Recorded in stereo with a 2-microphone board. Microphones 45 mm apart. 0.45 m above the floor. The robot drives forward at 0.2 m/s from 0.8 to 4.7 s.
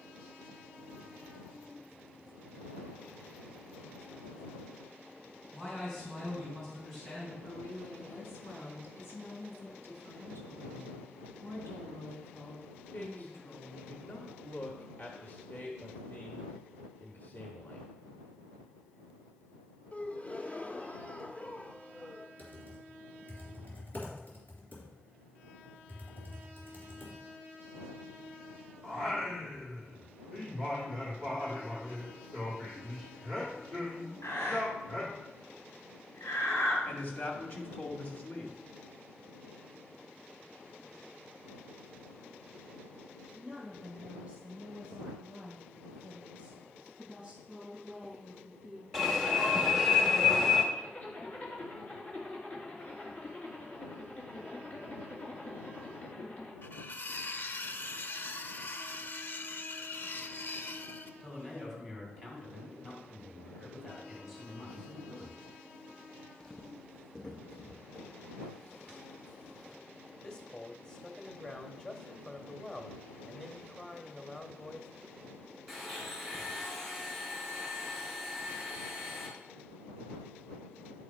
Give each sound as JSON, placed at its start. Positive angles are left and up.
{"t": 5.5, "sound": "a man speaking", "side_deg": 5, "distance_m": 3.5}
{"t": 7.4, "sound": "a woman speaking", "side_deg": 60, "distance_m": 4.0}
{"t": 12.9, "sound": "a man speaking", "side_deg": 45, "distance_m": 1.1}
{"t": 19.9, "sound": "a gasp", "side_deg": 30, "distance_m": 0.8}
{"t": 22.4, "sound": "typing on a keyboard", "side_deg": 35, "distance_m": 3.5}
{"t": 28.8, "sound": "singing", "side_deg": 10, "distance_m": 4.5}
{"t": 34.2, "sound": "breathing", "side_deg": 65, "distance_m": 3.0}
{"t": 36.9, "sound": "a man speaking", "side_deg": 35, "distance_m": 2.0}
{"t": 43.3, "sound": "a woman speaking", "side_deg": -30, "distance_m": 2.5}
{"t": 47.0, "sound": "a woman speaking", "side_deg": -20, "distance_m": 3.0}
{"t": 48.9, "sound": "an alarm", "side_deg": 0, "distance_m": 1.9}
{"t": 50.7, "sound": "a zipper", "side_deg": 25, "distance_m": 2.5}
{"t": 56.6, "sound": "cutlery clinking", "side_deg": 50, "distance_m": 0.6}
{"t": 61.2, "sound": "a man speaking", "side_deg": 0, "distance_m": 4.5}
{"t": 66.4, "sound": "footsteps", "side_deg": 10, "distance_m": 1.3}
{"t": 70.2, "sound": "a man speaking", "side_deg": 15, "distance_m": 1.0}
{"t": 75.7, "sound": "a blender", "side_deg": 0, "distance_m": 3.0}